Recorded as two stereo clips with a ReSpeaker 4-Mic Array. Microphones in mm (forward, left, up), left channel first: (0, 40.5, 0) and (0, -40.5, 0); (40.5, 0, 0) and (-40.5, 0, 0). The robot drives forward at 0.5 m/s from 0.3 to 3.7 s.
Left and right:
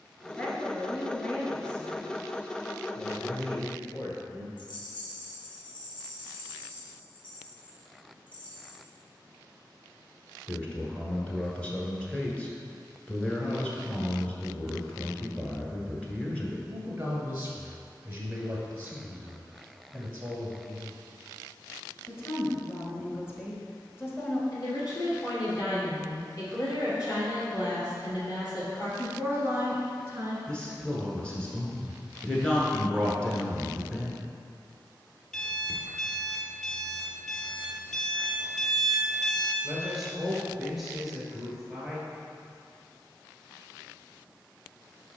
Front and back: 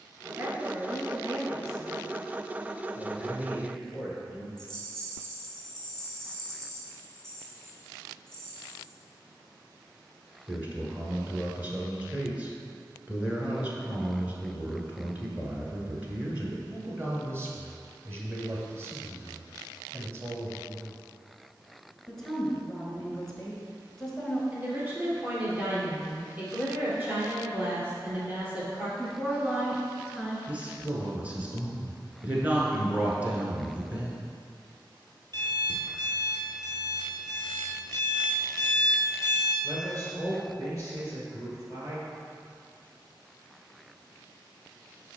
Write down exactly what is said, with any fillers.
Holland throughout the southern states. Though they are not as common as the were twenty-five or thirty years ago. We'll go down this way, as you may like to see, and it's all over here. But tell me, Robin Inglesby, does that... In the richly appointed dining room, a glitter of china and glass and a massive carton for a lifetime... This pillow was his own. It had not been brought down on the bed. Let us hope this is a good fight.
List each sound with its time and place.
0.2 s a woman speaking: 145° left, 1.4 m; by 2.2 s 165° left, 2 m
3.0 s a man speaking: 90° left, 2 m; by 4.5 s 100° left, 2 m
4.6 s a rattle: 85° left, 1.3 m
10.5 s a man speaking: 145° left, 1.1 m
16.7 s a man speaking: 140° right, 1.4 m
22.1 s a woman speaking: 80° left, 1.2 m
24.5 s a woman speaking: 120° left, 2 m
29.0 s a woman speaking: 120° right, 1.7 m
30.5 s a woman speaking: 150° left, 1.1 m
35.3 s an alarm clock: 175° left, 1.4 m
39.6 s a man speaking: 175° right, 1.6 m